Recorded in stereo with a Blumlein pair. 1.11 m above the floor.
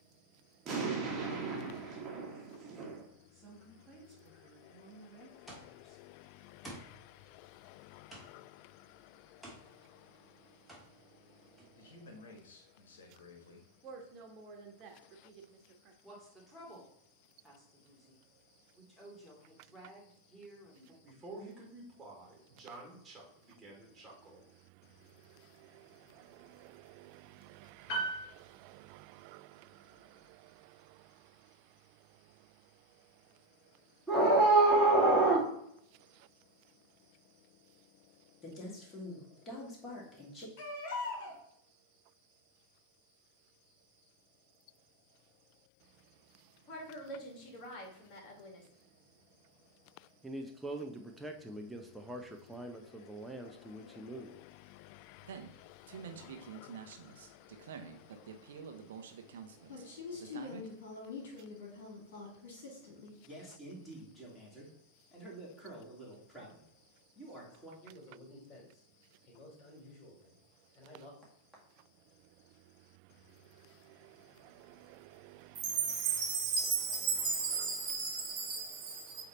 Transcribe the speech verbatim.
Some complaints were among the regulators. The human race, he said gravely. Worth no more than that, repeated Mister Franklin. What's the trouble? Asked the Musi, which Ojo had dragged here and there. Before he could reply, John and Chuck began to chuckle. The dust from dogs' bark and chick. Part of her religion she derived from that ugliness. He needs clothing to protect him against the harsher climates of the lands to which he moved. Then, two men speaking internationals, declaring that the appeal of the Bolshevik council was she was too young to follow each ring of repellent thought persistently. Yes, indeed, Joe answered, and her lip curled a little proud. You are quite... Here was a wooden fence, a most unusual thing, and I love it.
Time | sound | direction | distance
0.7 | an explosion | 25° right | 1.5 m
3.3 | a woman speaking | 15° right | 2.5 m
5.5 | an alarm clock | 5° right | 1.6 m
11.8 | a man speaking | 60° left | 1.4 m
13.8 | a woman speaking | 35° right | 1.5 m
16.0 | a woman speaking | 5° left | 2.5 m
21.0 | a man speaking | 10° right | 2 m
27.9 | a piano | 45° left | 3 m
34.1 | a scream | straight ahead | 2 m
38.4 | a woman speaking | 15° left | 2.5 m
40.6 | a baby crying | 45° left | 1.7 m
46.7 | a woman speaking | 35° left | 2 m
50.2 | a man speaking | 5° right | 0.7 m
55.2 | a man speaking | 60° right | 0.8 m
59.7 | a woman speaking | 50° left | 1.9 m
63.2 | a man speaking | 5° left | 2.5 m
67.8 | a man speaking | 30° left | 3 m
71.2 | a crack | straight ahead | 1.9 m
75.5 | a chime | 30° right | 1.4 m